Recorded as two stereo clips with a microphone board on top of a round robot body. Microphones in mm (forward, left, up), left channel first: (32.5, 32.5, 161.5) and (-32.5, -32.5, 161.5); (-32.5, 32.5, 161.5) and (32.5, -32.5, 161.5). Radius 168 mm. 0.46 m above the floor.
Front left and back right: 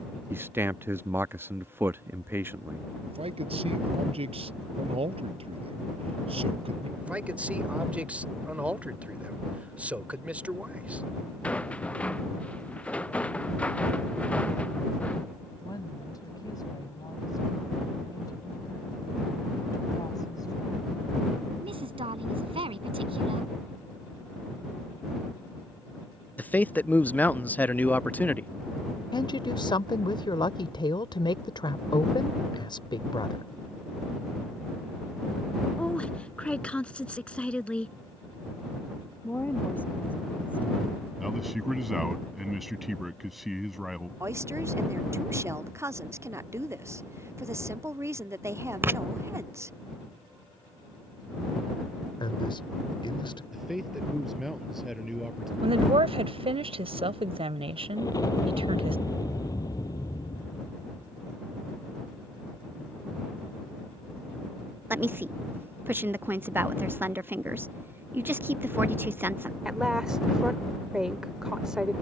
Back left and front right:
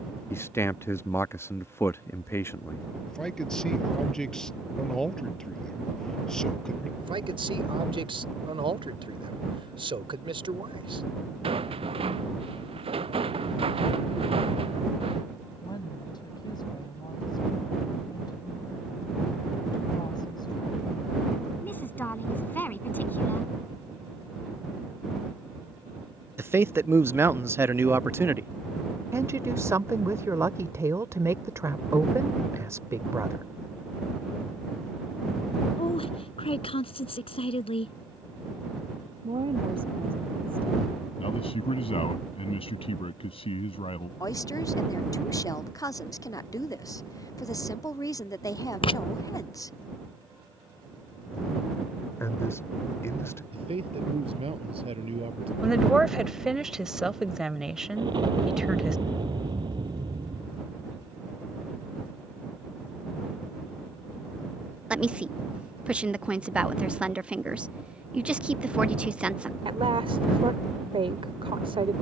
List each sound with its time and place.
0.3 s a man speaking: 175° left
3.1 s a man speaking: 140° right
7.0 s a man speaking: 60° right
11.4 s a rattle: 30° right
15.6 s a woman speaking: 95° left
21.6 s a woman speaking: 155° right
26.4 s a man speaking: 10° right
29.1 s a woman speaking: 15° left
35.8 s a woman speaking: 125° left
39.2 s a woman speaking: 25° right
41.2 s a man speaking: 135° left
44.2 s a woman speaking: 175° left
48.8 s writing: 160° left
52.2 s a man speaking: 75° left
53.5 s a man speaking: 45° right
55.6 s a woman speaking: 130° right
58.0 s an explosion: 5° right
64.9 s a woman speaking: 105° right
69.7 s a woman speaking: 50° right